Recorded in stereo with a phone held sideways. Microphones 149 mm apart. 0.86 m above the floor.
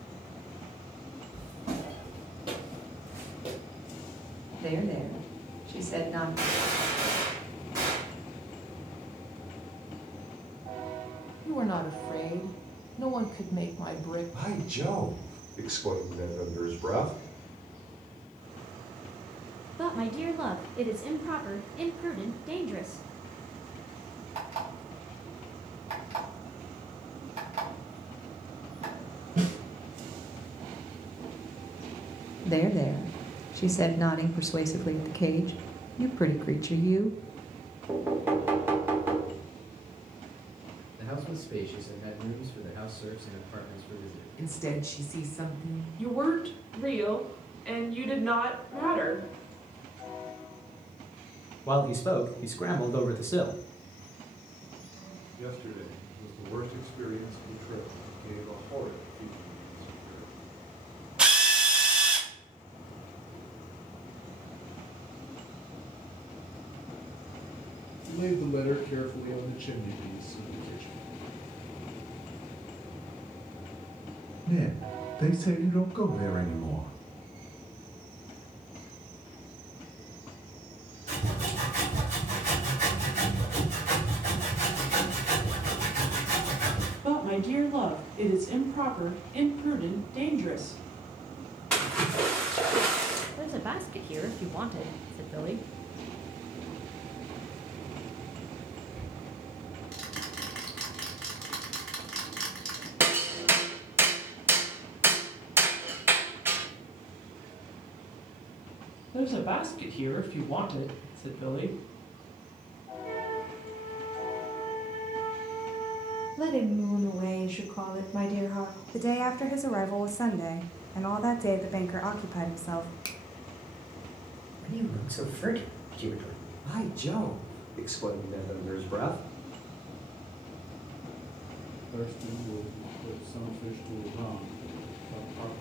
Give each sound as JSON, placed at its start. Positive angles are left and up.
{"t": 1.3, "sound": "footsteps", "side_deg": -50, "distance_m": 2.5}
{"t": 4.6, "sound": "a woman speaking", "side_deg": -20, "distance_m": 3.0}
{"t": 6.4, "sound": "a gunshot", "side_deg": -25, "distance_m": 2.0}
{"t": 11.4, "sound": "a woman speaking", "side_deg": 25, "distance_m": 0.6}
{"t": 14.3, "sound": "a man speaking", "side_deg": -5, "distance_m": 2.0}
{"t": 19.8, "sound": "a woman speaking", "side_deg": -5, "distance_m": 0.5}
{"t": 24.4, "sound": "an alarm clock", "side_deg": -45, "distance_m": 2.0}
{"t": 29.4, "sound": "a snare drum", "side_deg": -60, "distance_m": 1.8}
{"t": 32.5, "sound": "a woman speaking", "side_deg": 20, "distance_m": 0.5}
{"t": 37.9, "sound": "knocking", "side_deg": -15, "distance_m": 0.9}
{"t": 41.0, "sound": "a man speaking", "side_deg": -30, "distance_m": 2.5}
{"t": 44.4, "sound": "a woman speaking", "side_deg": 20, "distance_m": 1.4}
{"t": 46.0, "sound": "a woman speaking", "side_deg": 5, "distance_m": 1.7}
{"t": 51.7, "sound": "a man speaking", "side_deg": 15, "distance_m": 0.9}
{"t": 55.4, "sound": "a man speaking", "side_deg": -20, "distance_m": 2.0}
{"t": 61.2, "sound": "a drill", "side_deg": -5, "distance_m": 0.8}
{"t": 68.1, "sound": "a man speaking", "side_deg": 65, "distance_m": 0.7}
{"t": 74.5, "sound": "a man speaking", "side_deg": 30, "distance_m": 1.6}
{"t": 81.1, "sound": "sawing", "side_deg": -50, "distance_m": 2.5}
{"t": 87.0, "sound": "a woman speaking", "side_deg": -50, "distance_m": 1.5}
{"t": 91.7, "sound": "a splash", "side_deg": 5, "distance_m": 1.5}
{"t": 93.4, "sound": "a woman speaking", "side_deg": -10, "distance_m": 0.6}
{"t": 98.9, "sound": "ticking", "side_deg": 5, "distance_m": 1.6}
{"t": 103.0, "sound": "hammering", "side_deg": -15, "distance_m": 0.5}
{"t": 109.1, "sound": "a woman speaking", "side_deg": 35, "distance_m": 1.2}
{"t": 113.0, "sound": "a flute", "side_deg": -55, "distance_m": 2.0}
{"t": 116.4, "sound": "a woman speaking", "side_deg": 5, "distance_m": 0.8}
{"t": 118.9, "sound": "a woman speaking", "side_deg": 20, "distance_m": 0.6}
{"t": 123.0, "sound": "a finger snap", "side_deg": 30, "distance_m": 0.6}
{"t": 124.6, "sound": "a man speaking", "side_deg": 10, "distance_m": 1.7}
{"t": 126.6, "sound": "a man speaking", "side_deg": 15, "distance_m": 1.2}
{"t": 131.9, "sound": "a man speaking", "side_deg": 30, "distance_m": 1.6}